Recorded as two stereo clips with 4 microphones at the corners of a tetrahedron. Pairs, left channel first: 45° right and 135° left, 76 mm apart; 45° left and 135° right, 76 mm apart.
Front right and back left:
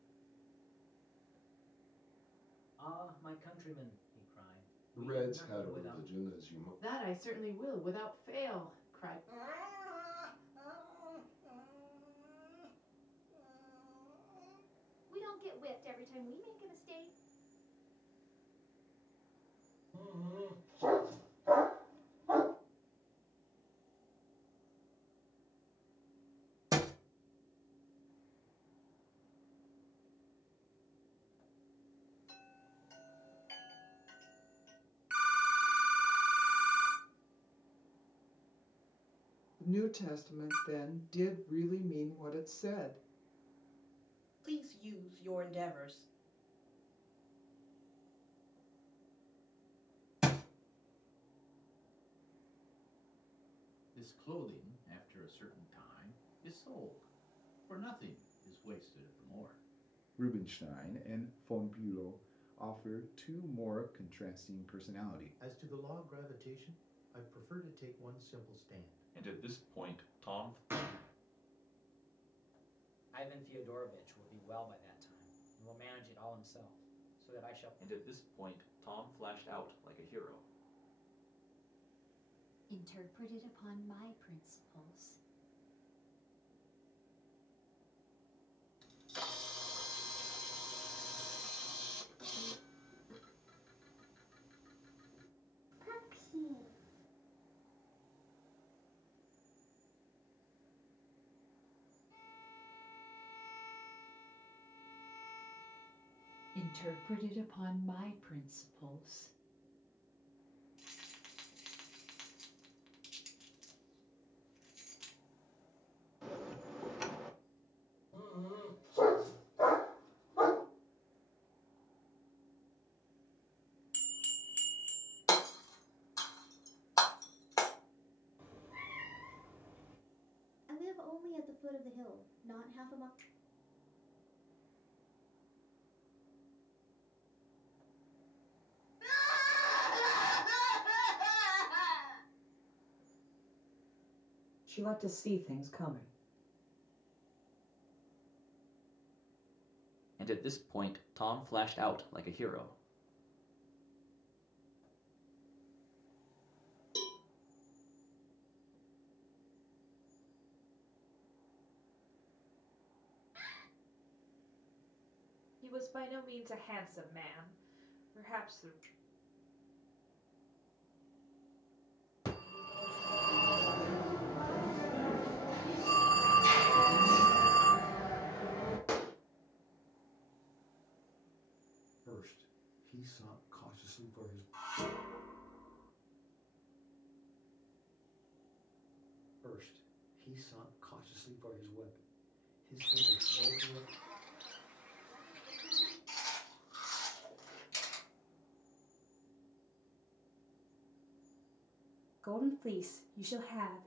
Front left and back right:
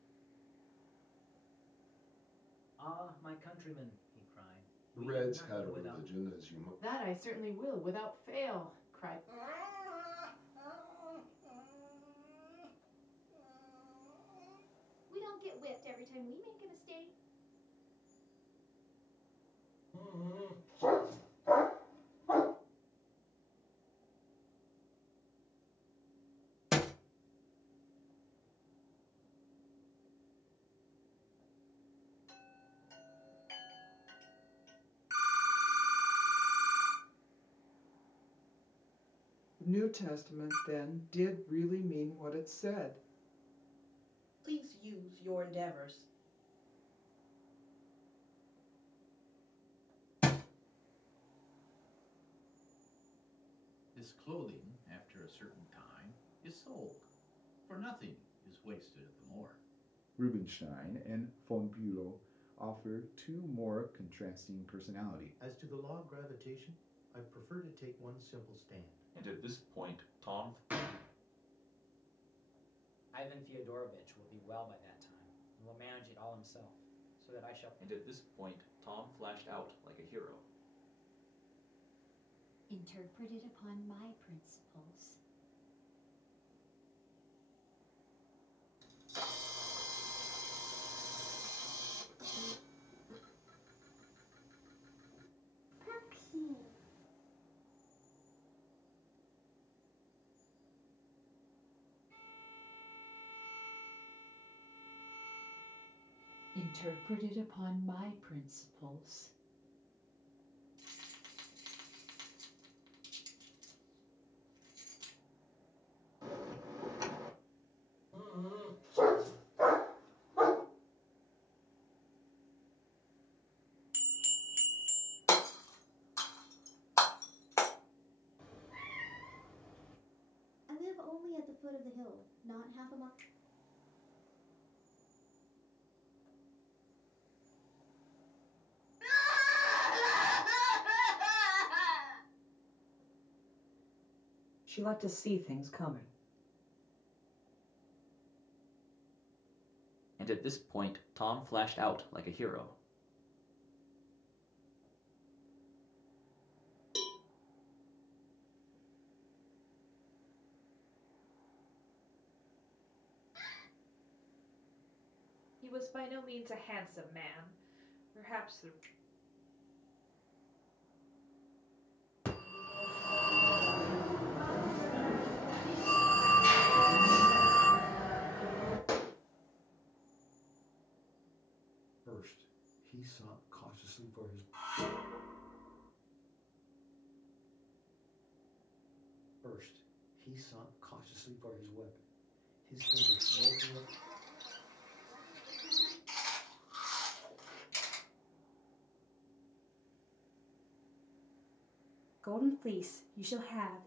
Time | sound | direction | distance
2.8 | a man speaking | 15° right | 3 m
5.0 | a man speaking | 55° right | 1.6 m
6.8 | a woman speaking | 15° right | 2.5 m
9.3 | crying | 170° right | 1.2 m
15.1 | a woman speaking | 160° right | 1.3 m
19.9 | a dog barking | 85° left | 0.8 m
26.7 | a thud | 140° left | 0.8 m
32.3 | a chime | 5° right | 2.5 m
35.1 | a phone ringing | 155° right | 0.7 m
39.6 | a woman speaking | 15° right | 1.0 m
44.4 | a woman speaking | 145° right | 1.4 m
50.2 | a thud | 70° left | 1.1 m
54.0 | a man speaking | 50° right | 1.8 m
60.2 | a man speaking | 115° right | 0.5 m
65.4 | a man speaking | straight behind | 1.2 m
69.2 | a man speaking | 115° right | 1.1 m
70.7 | a gunshot | 170° left | 0.6 m
73.1 | a man speaking | straight ahead | 1.0 m
77.8 | a man speaking | 95° right | 0.9 m
82.7 | a woman speaking | 20° right | 2 m
88.8 | a camera shutter | 120° right | 0.8 m
95.7 | a child speaking | 170° left | 1.0 m
102.1 | a violin | 15° right | 3 m
106.5 | a woman speaking | 120° right | 0.7 m
110.8 | keys jangling | 140° right | 0.8 m
116.2 | a bell | 140° right | 0.9 m
118.1 | a dog barking | 40° right | 1.8 m
123.9 | a bell | 95° right | 0.7 m
125.3 | hammering | 5° right | 0.8 m
128.4 | a cat meowing | 105° left | 0.8 m
130.7 | a woman speaking | 170° right | 1.1 m
133.2 | a finger snap | 30° right | 2 m
139.0 | crying | 60° right | 1.2 m
144.7 | a woman speaking | 5° right | 2.5 m
150.2 | a man speaking | straight ahead | 0.5 m
156.9 | a cowbell | 50° right | 0.7 m
163.3 | a bird | 75° left | 0.6 m
165.6 | a woman speaking | 165° left | 0.9 m
168.8 | a finger snap | 40° right | 2 m
172.2 | a phone ringing | 20° right | 2.5 m
178.9 | a gunshot | 10° left | 1.4 m
182.1 | a man speaking | 5° right | 2.5 m
184.5 | dishes clattering | 10° right | 2.5 m
189.4 | a man speaking | 155° right | 1.5 m
192.8 | a bird | 155° right | 0.5 m
196.1 | chewing | 35° right | 2.0 m
197.7 | a camera shutter | 5° right | 1.3 m
202.2 | a woman speaking | 170° left | 0.6 m